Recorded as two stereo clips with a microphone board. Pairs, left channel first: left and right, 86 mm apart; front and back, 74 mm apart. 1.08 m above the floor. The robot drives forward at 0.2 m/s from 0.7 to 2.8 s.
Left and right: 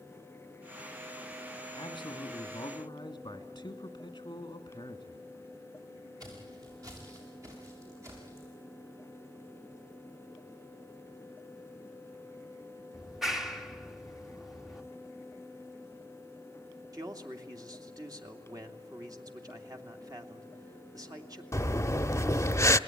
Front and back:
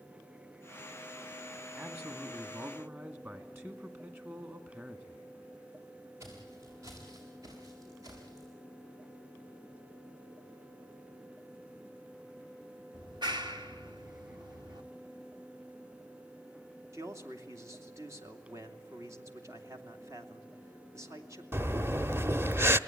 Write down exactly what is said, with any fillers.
Absolutely vulgarized by two perpetual apparently. She also refuses to do so when, for reasons which I have not fathomed, the site should...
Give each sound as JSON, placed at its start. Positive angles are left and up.
{"t": 1.8, "sound": "a man speaking", "azimuth_deg": 120, "distance_m": 2.5}
{"t": 6.2, "sound": "footsteps", "azimuth_deg": -135, "distance_m": 8.5}
{"t": 12.9, "sound": "a clap", "azimuth_deg": -175, "distance_m": 2.0}
{"t": 16.9, "sound": "a man speaking", "azimuth_deg": -135, "distance_m": 2.5}
{"t": 21.5, "sound": "breathing", "azimuth_deg": 135, "distance_m": 0.8}